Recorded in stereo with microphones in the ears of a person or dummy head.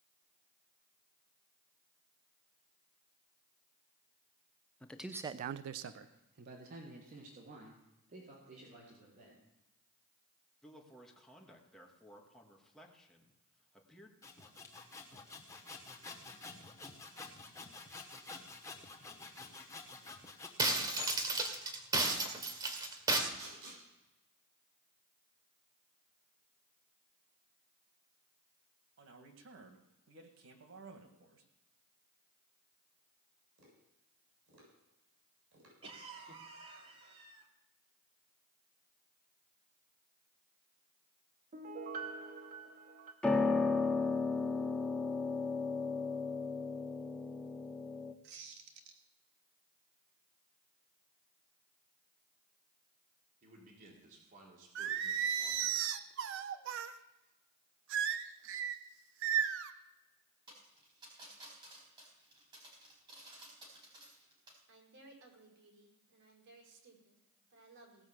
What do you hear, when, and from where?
4.8 s a man speaking: centre (ahead or behind), 0.9 m; by 9.4 s 40° right (ahead or behind), 4.5 m
10.6 s a man speaking: 5° left (ahead or behind), 2 m
14.2 s sawing: 10° left (ahead or behind), 1.1 m
20.6 s breaking glass: 20° right (ahead or behind), 2 m
23.3 s tape being pulled: 75° right (ahead or behind), 8.5 m
29.0 s a man speaking: 80° right, 2.0 m
33.6 s tapping: 70° right (ahead or behind), 8 m
35.8 s a cough: 30° right (ahead or behind), 3 m
41.5 s a piano: 40° right (ahead or behind), 1.4 m
43.2 s a piano: centre (ahead or behind), 0.8 m
48.2 s a squeak: 55° right (ahead or behind), 1.3 m
53.4 s a man speaking: 45° right (ahead or behind), 3.5 m
54.8 s singing: 75° right (ahead or behind), 0.7 m
60.5 s a dropped coin: 20° right (ahead or behind), 4.5 m
64.7 s a woman speaking: 65° right (ahead or behind), 5 m